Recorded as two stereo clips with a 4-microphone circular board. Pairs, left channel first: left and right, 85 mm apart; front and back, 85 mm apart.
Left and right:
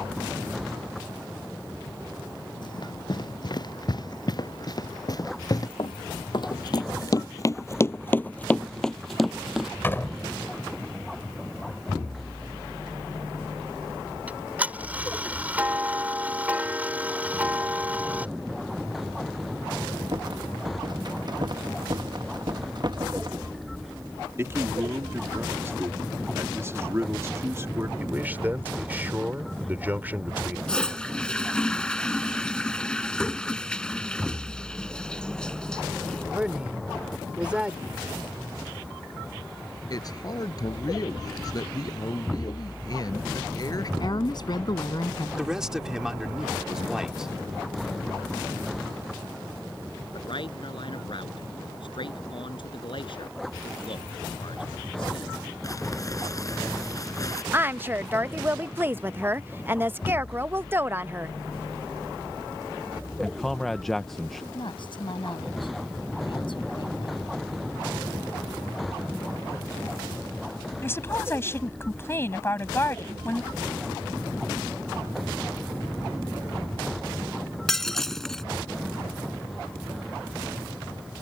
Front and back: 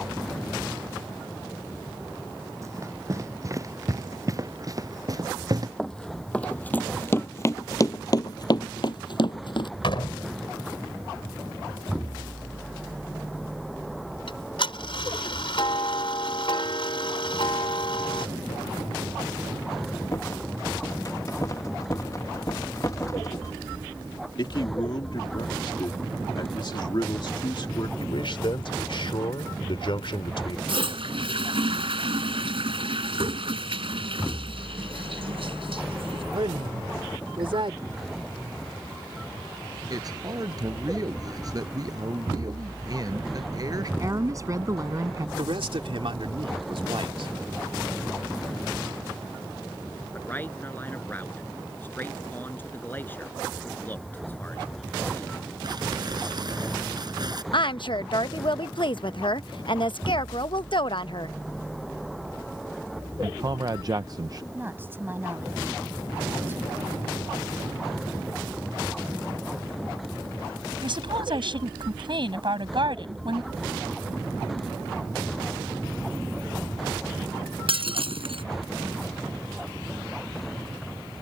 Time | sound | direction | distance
2.6 | running footsteps | 125° left | ?
5.8 | running footsteps | 85° left | ?
9.8 | a door slam | 25° left | ?
14.3 | ticking | 15° right | ?
20.1 | a rattle | 50° right | ?
24.4 | a man speaking | 30° right | ?
28.0 | a man speaking | 20° right | ?
30.7 | a toilet flushing | 170° left | ?
36.3 | a woman speaking | 165° right | ?
39.9 | a man speaking | 135° left | ?
44.0 | a woman speaking | 130° left | ?
45.4 | a man speaking | 170° right | ?
50.1 | a man speaking | 70° left | ?
55.6 | crumpling | 140° left | ?
57.5 | a woman speaking | 25° right | ?
63.2 | a man speaking | 175° left | ?
64.5 | a woman speaking | 115° left | ?
70.8 | a woman speaking | 155° left | ?
77.7 | breaking glass | 175° left | ?